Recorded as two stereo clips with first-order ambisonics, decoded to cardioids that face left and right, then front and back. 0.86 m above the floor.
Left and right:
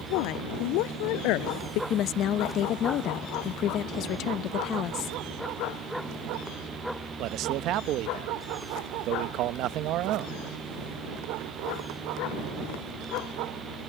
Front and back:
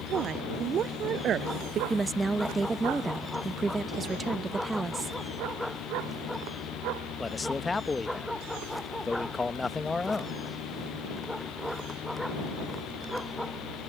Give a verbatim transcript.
Why, what on earth? We must now let David know about it and prevent his return to the palace. Let us live happily then, though we call nothing our own.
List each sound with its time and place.
0.1 s a woman speaking: 120° left
1.9 s a woman speaking: 110° left
7.2 s a man speaking: 75° right